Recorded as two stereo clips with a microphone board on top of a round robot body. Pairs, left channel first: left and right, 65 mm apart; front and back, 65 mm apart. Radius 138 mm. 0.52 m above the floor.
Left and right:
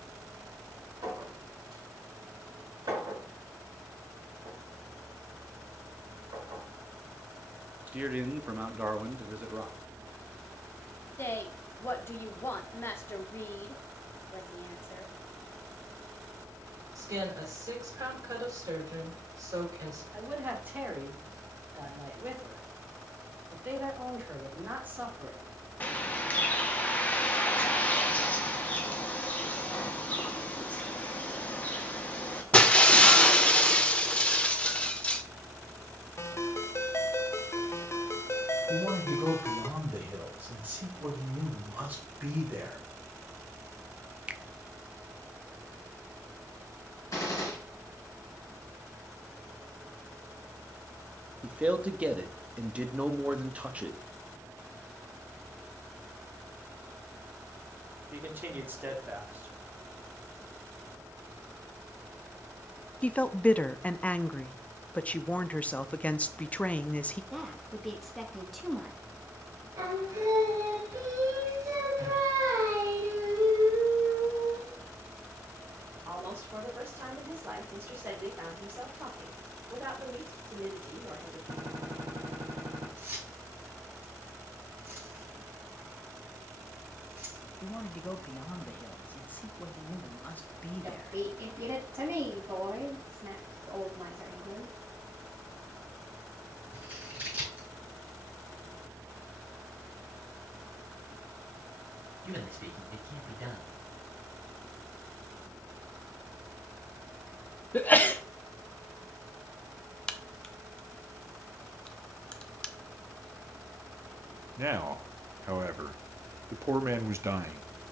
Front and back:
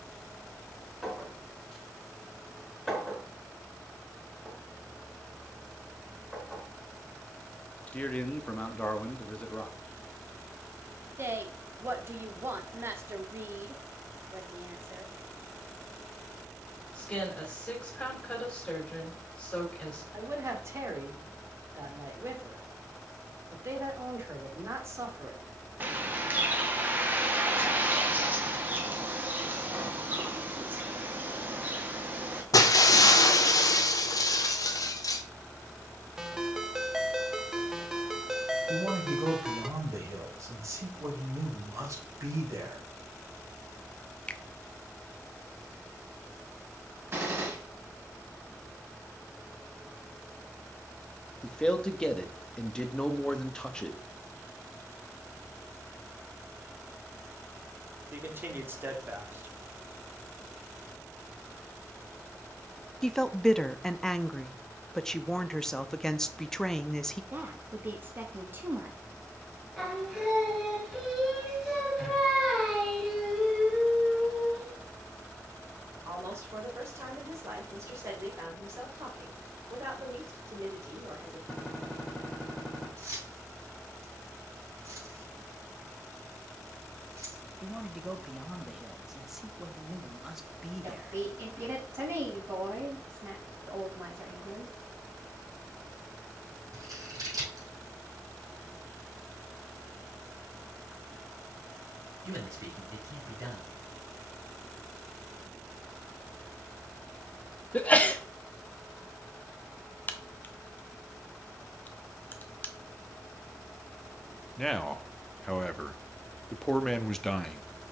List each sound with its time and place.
1.0 s a clink: 90° right, 4 m
7.9 s a man speaking: 50° right, 1.2 m
11.2 s a woman speaking: 135° left, 1.2 m
16.9 s a woman speaking: 75° right, 3 m
20.1 s a man speaking: 145° right, 2 m
25.8 s a bird: 140° left, 1.3 m
32.5 s breaking glass: 20° left, 0.9 m
36.2 s a ringtone: 100° left, 0.8 m
38.7 s a man speaking: 150° right, 3 m
44.3 s a finger snap: 50° right, 0.8 m
47.1 s a gunshot: 125° left, 2.5 m
51.4 s a man speaking: 60° right, 1.1 m
58.1 s a man speaking: 135° right, 1.8 m
63.0 s a woman speaking: 70° left, 0.6 m
67.3 s a woman speaking: 175° right, 1.3 m
69.8 s singing: 95° right, 3 m
76.0 s a woman speaking: 140° right, 3 m
81.5 s a gunshot: 90° right, 4 m
83.0 s keys jangling: 145° right, 5 m
87.6 s a man speaking: 100° left, 1.3 m
90.8 s a woman speaking: 140° right, 4.5 m
96.7 s scissors: 150° right, 4 m
102.2 s a man speaking: 145° right, 5 m
107.7 s a sneeze: 50° left, 1.0 m
110.1 s a crack: 25° left, 1.0 m
114.6 s a man speaking: 80° right, 0.9 m